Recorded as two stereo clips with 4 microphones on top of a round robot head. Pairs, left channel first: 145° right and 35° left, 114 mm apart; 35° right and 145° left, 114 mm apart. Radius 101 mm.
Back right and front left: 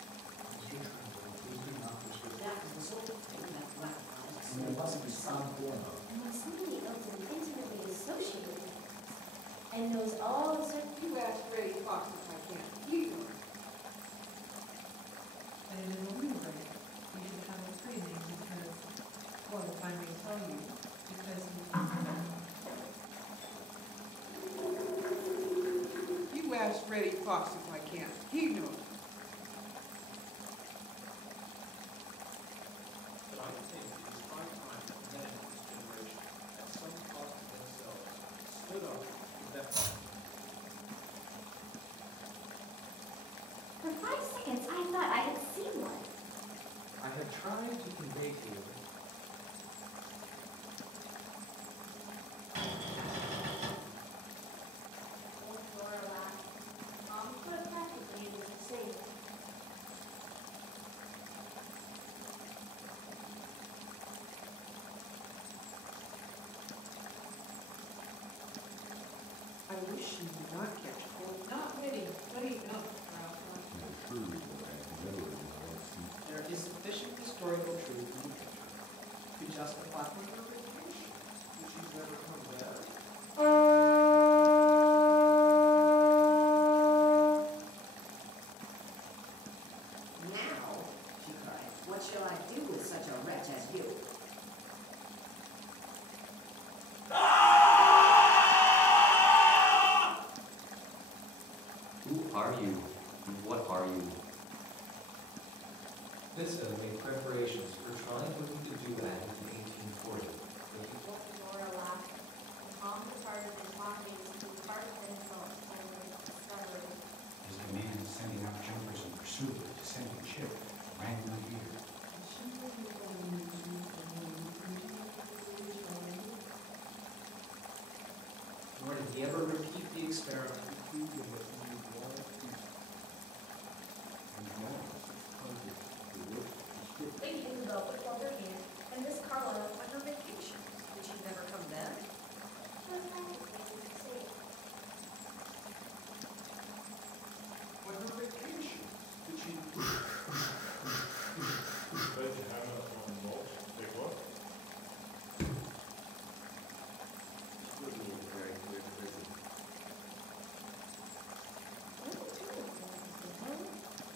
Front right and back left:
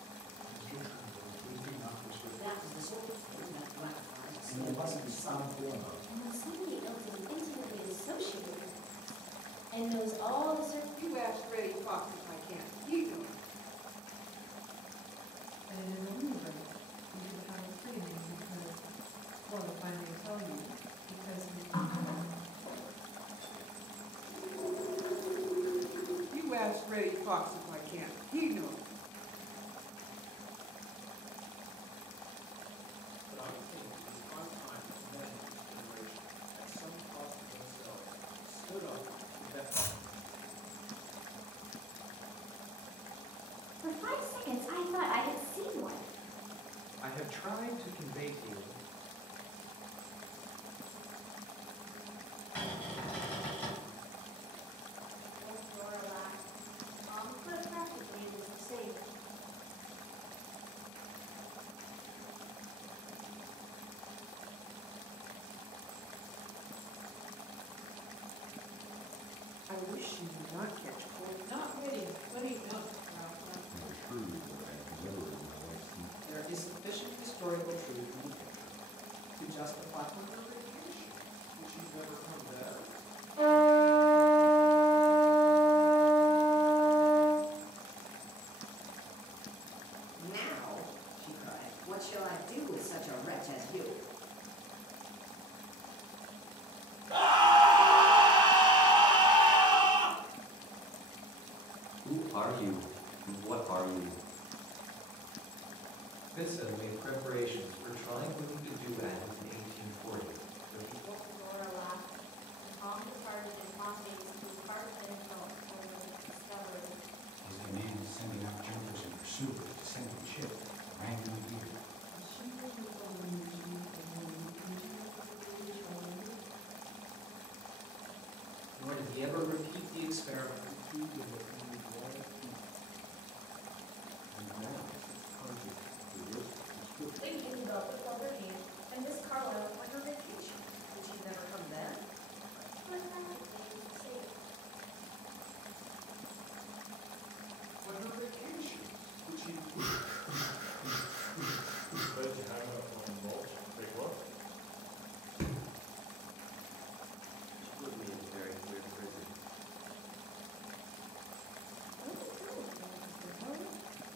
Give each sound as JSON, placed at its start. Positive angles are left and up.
{"t": 0.5, "sound": "a man speaking", "azimuth_deg": 30, "distance_m": 1.9}
{"t": 2.4, "sound": "a man speaking", "azimuth_deg": 115, "distance_m": 1.8}
{"t": 4.5, "sound": "a man speaking", "azimuth_deg": 85, "distance_m": 1.9}
{"t": 6.1, "sound": "a woman speaking", "azimuth_deg": -10, "distance_m": 0.9}
{"t": 10.9, "sound": "a woman speaking", "azimuth_deg": 40, "distance_m": 1.5}
{"t": 15.7, "sound": "a woman speaking", "azimuth_deg": -55, "distance_m": 1.0}
{"t": 21.7, "sound": "a running tap", "azimuth_deg": -75, "distance_m": 0.6}
{"t": 26.3, "sound": "a woman speaking", "azimuth_deg": 120, "distance_m": 0.7}
{"t": 33.3, "sound": "a man speaking", "azimuth_deg": -75, "distance_m": 0.7}
{"t": 39.7, "sound": "chopping", "azimuth_deg": 15, "distance_m": 0.5}
{"t": 43.8, "sound": "a woman speaking", "azimuth_deg": 95, "distance_m": 1.1}
{"t": 47.0, "sound": "a man speaking", "azimuth_deg": 45, "distance_m": 1.2}
{"t": 52.5, "sound": "a cupboard door", "azimuth_deg": 35, "distance_m": 1.8}
{"t": 55.4, "sound": "a woman speaking", "azimuth_deg": -175, "distance_m": 1.4}
{"t": 57.4, "sound": "a woman speaking", "azimuth_deg": 55, "distance_m": 1.4}
{"t": 69.7, "sound": "a woman speaking", "azimuth_deg": 180, "distance_m": 0.7}
{"t": 71.4, "sound": "a woman speaking", "azimuth_deg": 145, "distance_m": 1.4}
{"t": 73.7, "sound": "a man speaking", "azimuth_deg": -135, "distance_m": 1.4}
{"t": 76.3, "sound": "a man speaking", "azimuth_deg": -35, "distance_m": 1.1}
{"t": 80.1, "sound": "a man speaking", "azimuth_deg": 80, "distance_m": 1.6}
{"t": 83.4, "sound": "a trumpet", "azimuth_deg": 170, "distance_m": 1.4}
{"t": 90.2, "sound": "a man speaking", "azimuth_deg": 5, "distance_m": 1.4}
{"t": 97.1, "sound": "a scream", "azimuth_deg": 155, "distance_m": 1.1}
{"t": 102.0, "sound": "a man speaking", "azimuth_deg": -45, "distance_m": 1.0}
{"t": 106.3, "sound": "a man speaking", "azimuth_deg": 30, "distance_m": 1.6}
{"t": 111.0, "sound": "a woman speaking", "azimuth_deg": -5, "distance_m": 1.1}
{"t": 117.4, "sound": "a man speaking", "azimuth_deg": 120, "distance_m": 2.0}
{"t": 122.1, "sound": "a woman speaking", "azimuth_deg": 35, "distance_m": 1.9}
{"t": 128.8, "sound": "a man speaking", "azimuth_deg": 85, "distance_m": 1.2}
{"t": 130.7, "sound": "a man speaking", "azimuth_deg": 40, "distance_m": 1.8}
{"t": 137.2, "sound": "a woman speaking", "azimuth_deg": 140, "distance_m": 2.0}
{"t": 139.8, "sound": "a man speaking", "azimuth_deg": -50, "distance_m": 0.8}
{"t": 142.8, "sound": "a woman speaking", "azimuth_deg": 105, "distance_m": 1.9}
{"t": 147.8, "sound": "a man speaking", "azimuth_deg": 145, "distance_m": 0.9}
{"t": 149.8, "sound": "breathing", "azimuth_deg": 155, "distance_m": 1.1}
{"t": 152.2, "sound": "hammering", "azimuth_deg": -155, "distance_m": 0.9}
{"t": 157.6, "sound": "a man speaking", "azimuth_deg": -160, "distance_m": 0.7}
{"t": 162.0, "sound": "a woman speaking", "azimuth_deg": 120, "distance_m": 0.8}